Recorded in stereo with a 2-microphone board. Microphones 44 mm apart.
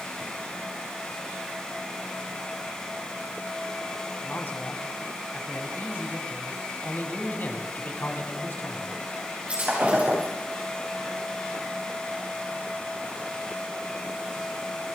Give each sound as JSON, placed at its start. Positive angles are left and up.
{"t": 4.2, "sound": "a man speaking", "side_deg": 50, "distance_m": 3.0}
{"t": 9.5, "sound": "breaking glass", "side_deg": -30, "distance_m": 7.0}